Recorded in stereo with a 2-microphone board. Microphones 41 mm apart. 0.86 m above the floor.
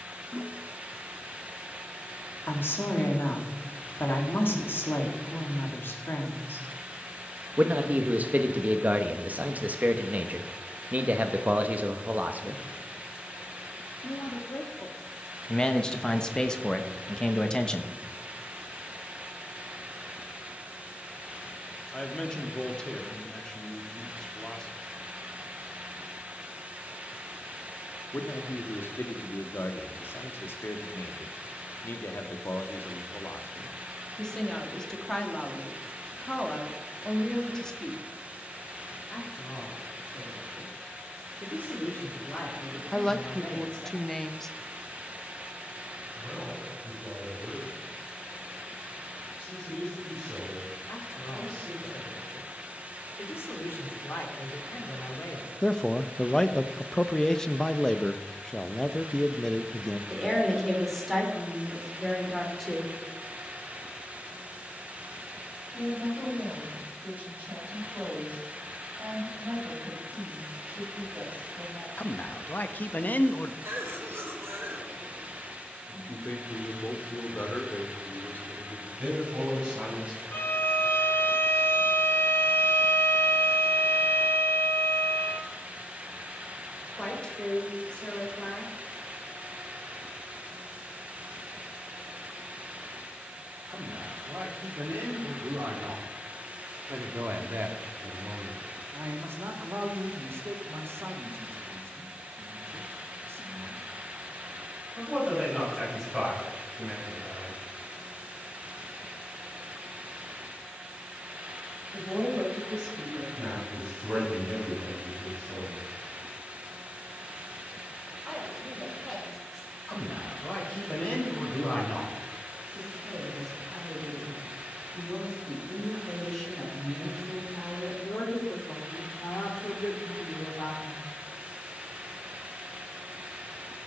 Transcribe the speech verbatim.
I'm sorry enough, but I mustn't slate poor Mother's friends. Would not he who is fitted to be a guardian, besides the spirit in nature, need to have the qualities of a philosopher? He managed to find space for it and came to attention. I have mentioned Voltaire in connection with his philosophy. Would not he who is fitted to be a guardian, besides the spirit of nature, need to have the qualities of a philosopher? To sing out is to cry loudly, to call out, or merely to speak. After all, said Edward, the dissolution of life will depend I like people with two names. Well, replied Edward, since it is to be so, after all, said Edward, the dissolution of life will depend on our way of it. Therefore, the right of appropriation by labor shall never be admitted again. The air in the cave was stifling, and it was very dark too. In another land, which enchanting flows, and never could queen should possess her life. Come now, do I keep an inn, or... You think we would both feel better if we were to... Then followed silence. Quite true, Sir replied. Come now, do I keep an inn, or do I not? Better go at that for the moment. I must not allow you to mistake my silence, Mister Mason, he answered. Signor. But what are they not satisfied? Demanded Harry. The boy looked at the speaker. Now he was threatening everybody with his sword. I ought to be the headmistress. Come now, do I keep an inn, or do I not? His head was cavalry in. He was the incarnation of mental power. Your difficulty, I have forbidden to you about him.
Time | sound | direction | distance
0.3 | a snare drum | 15° right (ahead or behind) | 6.5 m
2.5 | a woman speaking | 60° left (ahead or behind) | 2 m
7.6 | a man speaking | 40° right (ahead or behind) | 1.1 m
14.0 | a woman speaking | 75° left (ahead or behind) | 1.4 m
15.5 | a man speaking | 15° left (ahead or behind) | 1.0 m
21.9 | a man speaking | 20° left (ahead or behind) | 1.4 m
28.1 | a man speaking | 65° left (ahead or behind) | 1.2 m
34.2 | a woman speaking | 15° left (ahead or behind) | 1.8 m
39.1 | a man speaking | 45° left (ahead or behind) | 2.5 m
42.9 | a woman speaking | 5° left (ahead or behind) | 0.7 m
46.1 | a man speaking | 15° right (ahead or behind) | 4.5 m
50.9 | a man speaking | 70° left (ahead or behind) | 2.5 m
55.6 | a man speaking | 10° left (ahead or behind) | 0.6 m
60.1 | a woman speaking | 5° left (ahead or behind) | 2.5 m
65.7 | a woman speaking | 35° right (ahead or behind) | 6.5 m
72.0 | a man speaking | 40° left (ahead or behind) | 0.8 m
73.6 | a cough | 70° right (ahead or behind) | 3 m
75.9 | a man speaking | 40° left (ahead or behind) | 1.9 m
79.0 | a man speaking | 20° right (ahead or behind) | 7 m
80.3 | a violin | 70° left (ahead or behind) | 1.0 m
86.9 | a woman speaking | 20° left (ahead or behind) | 3 m
93.7 | a man speaking | 75° right (ahead or behind) | 2 m
96.9 | a man speaking | 60° right (ahead or behind) | 1.5 m
98.9 | a man speaking | 70° right (ahead or behind) | 2.0 m
105.0 | a man speaking | 10° right (ahead or behind) | 6.5 m
111.9 | a woman speaking | 20° right (ahead or behind) | 5.5 m
113.4 | a man speaking | 10° right (ahead or behind) | 6.5 m
118.2 | a woman speaking | 10° right (ahead or behind) | 3.5 m
119.9 | a man speaking | 25° left (ahead or behind) | 3.5 m
122.7 | a woman speaking | 5° left (ahead or behind) | 6.5 m
128.0 | a woman speaking | 75° left (ahead or behind) | 2.5 m